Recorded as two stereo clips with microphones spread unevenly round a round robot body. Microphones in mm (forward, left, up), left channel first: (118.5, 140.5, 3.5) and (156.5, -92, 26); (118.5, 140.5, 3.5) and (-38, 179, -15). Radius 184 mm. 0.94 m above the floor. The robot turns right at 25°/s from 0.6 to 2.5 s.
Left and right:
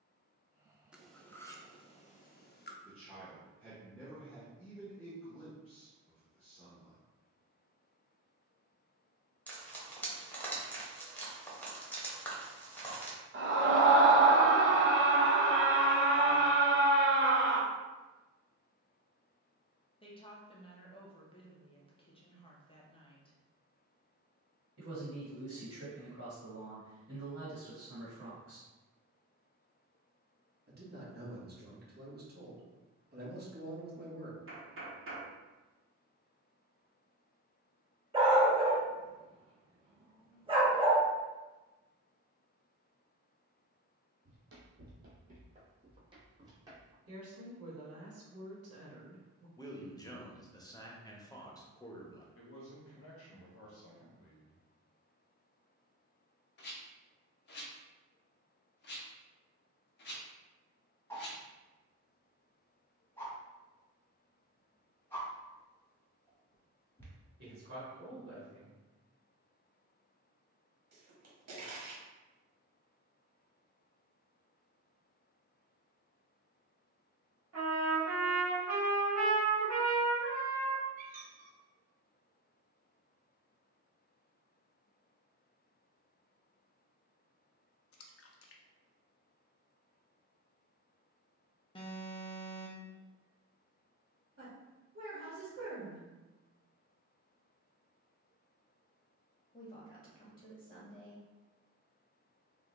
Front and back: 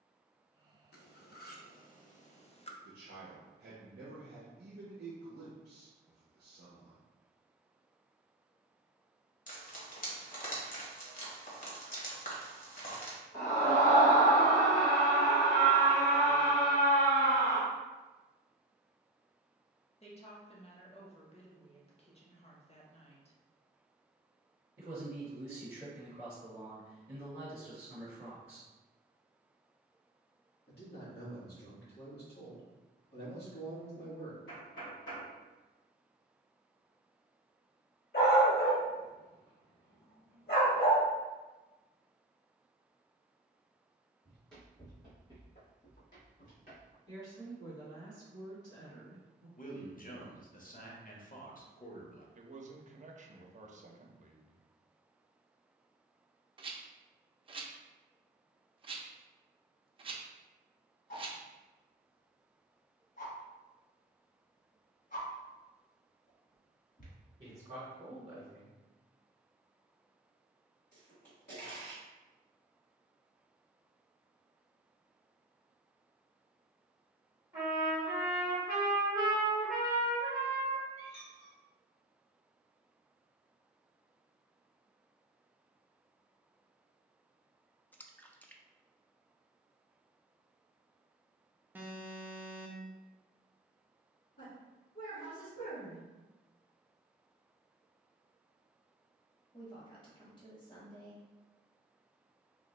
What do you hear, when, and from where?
0.9 s cutlery clinking: 5° left, 0.7 m; by 2.8 s 45° left, 0.7 m
2.9 s a man speaking: 170° right, 0.6 m
9.5 s frying: 20° left, 1.4 m
13.3 s a scream: 50° right, 1.2 m
20.0 s a woman speaking: 40° left, 1.2 m
24.8 s a man speaking: 140° right, 1.3 m
30.7 s a man speaking: 35° right, 1.6 m
34.5 s knocking: 45° right, 1.4 m
38.1 s a dog barking: 15° right, 1.4 m
44.2 s running footsteps: 105° right, 1.4 m; by 47.0 s 5° right, 2 m
47.1 s a woman speaking: 60° right, 1.7 m
49.6 s a man speaking: 25° left, 1.1 m
52.4 s a man speaking: 125° left, 0.8 m
56.6 s a rattle: 120° left, 0.7 m
61.1 s a whoosh: 20° left, 1.5 m
67.4 s a man speaking: 130° right, 1.3 m
70.9 s a pop: 75° right, 1.3 m
77.5 s a trumpet: 115° right, 1.2 m
81.0 s a squeak: 25° right, 1.4 m
87.9 s a splash: 65° left, 0.6 m
91.8 s an alarm: 115° left, 0.6 m
94.4 s a woman speaking: 50° right, 1.9 m
99.5 s a woman speaking: 35° left, 1.2 m